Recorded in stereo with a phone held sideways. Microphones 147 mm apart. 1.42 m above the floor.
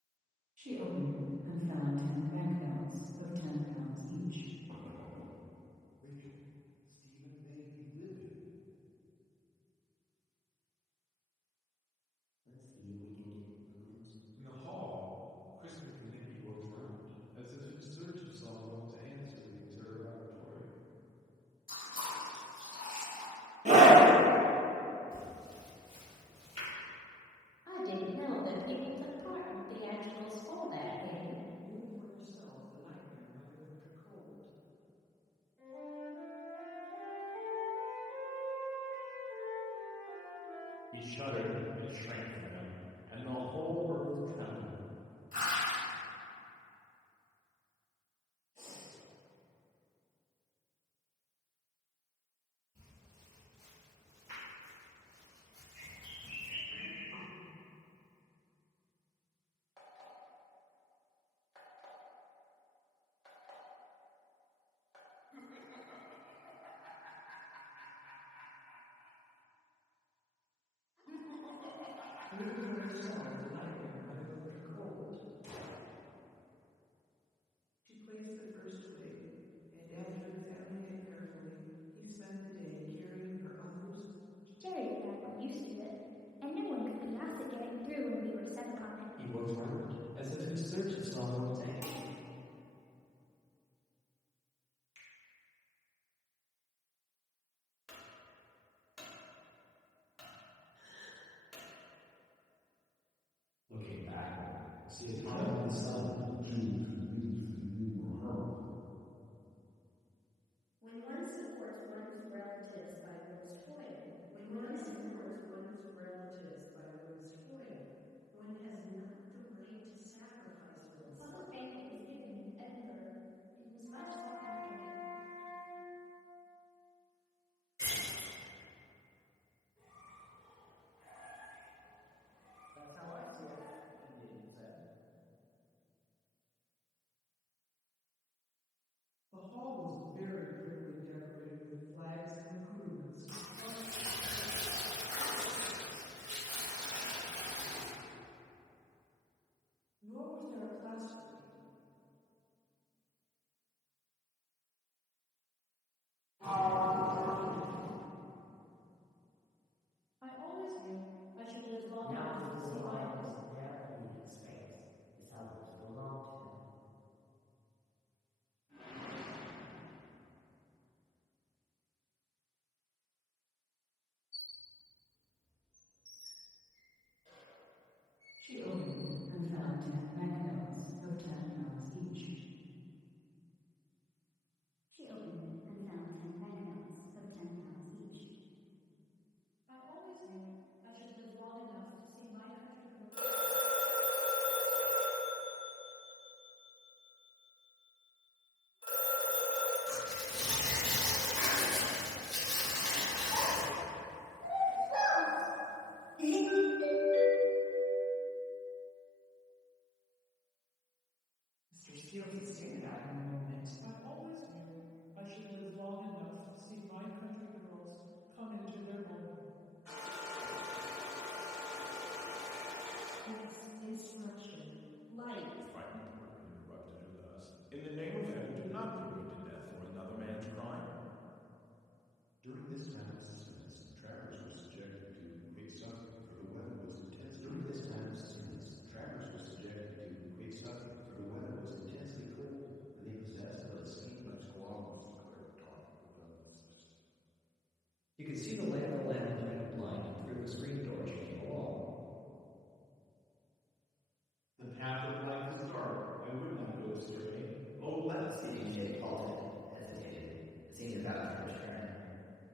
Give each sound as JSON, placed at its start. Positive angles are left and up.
{"t": 0.6, "sound": "a woman speaking", "side_deg": -65, "distance_m": 0.6}
{"t": 4.7, "sound": "knocking", "side_deg": -45, "distance_m": 0.7}
{"t": 6.0, "sound": "a man speaking", "side_deg": 65, "distance_m": 0.5}
{"t": 12.4, "sound": "a man speaking", "side_deg": 50, "distance_m": 0.7}
{"t": 14.4, "sound": "a man speaking", "side_deg": -50, "distance_m": 0.5}
{"t": 16.3, "sound": "a man speaking", "side_deg": 10, "distance_m": 0.5}
{"t": 21.7, "sound": "chewing", "side_deg": 65, "distance_m": 1.1}
{"t": 23.6, "sound": "a scream", "side_deg": -55, "distance_m": 0.6}
{"t": 25.1, "sound": "footsteps", "side_deg": -20, "distance_m": 1.4}
{"t": 27.7, "sound": "a woman speaking", "side_deg": 30, "distance_m": 0.6}
{"t": 31.6, "sound": "a woman speaking", "side_deg": -45, "distance_m": 0.9}
{"t": 35.6, "sound": "a flute", "side_deg": -10, "distance_m": 1.4}
{"t": 40.9, "sound": "a man speaking", "side_deg": -30, "distance_m": 0.6}
{"t": 45.3, "sound": "crushing", "side_deg": -65, "distance_m": 1.6}
{"t": 48.5, "sound": "breathing", "side_deg": 60, "distance_m": 0.9}
{"t": 52.8, "sound": "footsteps", "side_deg": -10, "distance_m": 1.6}
{"t": 55.7, "sound": "a bird", "side_deg": -80, "distance_m": 1.9}
{"t": 59.8, "sound": "an alarm clock", "side_deg": 5, "distance_m": 1.0}
{"t": 65.3, "sound": "laughter", "side_deg": -10, "distance_m": 0.7}
{"t": 72.3, "sound": "a woman speaking", "side_deg": -30, "distance_m": 1.5}
{"t": 75.4, "sound": "a gunshot", "side_deg": 50, "distance_m": 1.0}
{"t": 77.8, "sound": "a woman speaking", "side_deg": 10, "distance_m": 1.0}
{"t": 84.6, "sound": "a woman speaking", "side_deg": -10, "distance_m": 0.5}
{"t": 89.2, "sound": "a man speaking", "side_deg": -25, "distance_m": 1.4}
{"t": 91.8, "sound": "dishes clattering", "side_deg": -20, "distance_m": 0.6}
{"t": 95.0, "sound": "a finger snap", "side_deg": 40, "distance_m": 0.7}
{"t": 97.9, "sound": "a clunk", "side_deg": 0, "distance_m": 1.0}
{"t": 100.7, "sound": "a gasp", "side_deg": -60, "distance_m": 1.6}
{"t": 103.7, "sound": "a man speaking", "side_deg": -65, "distance_m": 1.2}
{"t": 105.1, "sound": "a man speaking", "side_deg": -60, "distance_m": 0.9}
{"t": 110.8, "sound": "a woman speaking", "side_deg": -75, "distance_m": 1.3}
{"t": 114.3, "sound": "a woman speaking", "side_deg": -85, "distance_m": 1.8}
{"t": 121.0, "sound": "a woman speaking", "side_deg": -55, "distance_m": 1.9}
{"t": 123.8, "sound": "a flute", "side_deg": 50, "distance_m": 0.9}
{"t": 127.8, "sound": "breaking glass", "side_deg": -15, "distance_m": 1.7}
{"t": 129.8, "sound": "a squeak", "side_deg": -10, "distance_m": 1.7}
{"t": 132.7, "sound": "a man speaking", "side_deg": -10, "distance_m": 0.5}
{"t": 139.3, "sound": "a woman speaking", "side_deg": -50, "distance_m": 1.1}
{"t": 143.3, "sound": "tearing paper", "side_deg": -55, "distance_m": 0.9}
{"t": 150.0, "sound": "a woman speaking", "side_deg": -65, "distance_m": 1.4}
{"t": 156.4, "sound": "a sliding door", "side_deg": -35, "distance_m": 1.6}
{"t": 160.2, "sound": "a woman speaking", "side_deg": -20, "distance_m": 0.6}
{"t": 162.0, "sound": "a woman speaking", "side_deg": -75, "distance_m": 1.9}
{"t": 168.7, "sound": "a whoosh", "side_deg": -70, "distance_m": 1.9}
{"t": 174.3, "sound": "a squeak", "side_deg": -50, "distance_m": 1.8}
{"t": 178.4, "sound": "a woman speaking", "side_deg": -80, "distance_m": 1.5}
{"t": 184.9, "sound": "a woman speaking", "side_deg": -15, "distance_m": 0.6}
{"t": 189.7, "sound": "a woman speaking", "side_deg": -75, "distance_m": 0.9}
{"t": 193.1, "sound": "a phone ringing", "side_deg": 35, "distance_m": 0.7}
{"t": 199.9, "sound": "tearing paper", "side_deg": -5, "distance_m": 1.1}
{"t": 203.3, "sound": "a child speaking", "side_deg": -35, "distance_m": 1.2}
{"t": 206.5, "sound": "a doorbell", "side_deg": -25, "distance_m": 1.8}
{"t": 211.7, "sound": "a woman speaking", "side_deg": -70, "distance_m": 1.6}
{"t": 213.8, "sound": "a woman speaking", "side_deg": -55, "distance_m": 0.5}
{"t": 219.8, "sound": "a hair dryer", "side_deg": -20, "distance_m": 1.6}
{"t": 223.2, "sound": "a woman speaking", "side_deg": 40, "distance_m": 0.7}
{"t": 225.6, "sound": "a man speaking", "side_deg": 0, "distance_m": 0.5}
{"t": 232.4, "sound": "a man speaking", "side_deg": -60, "distance_m": 0.6}
{"t": 237.4, "sound": "a man speaking", "side_deg": -70, "distance_m": 1.1}
{"t": 244.2, "sound": "a man speaking", "side_deg": -15, "distance_m": 0.5}
{"t": 248.2, "sound": "a man speaking", "side_deg": 5, "distance_m": 0.8}
{"t": 254.6, "sound": "a man speaking", "side_deg": -60, "distance_m": 1.2}
{"t": 258.3, "sound": "a man speaking", "side_deg": -60, "distance_m": 1.0}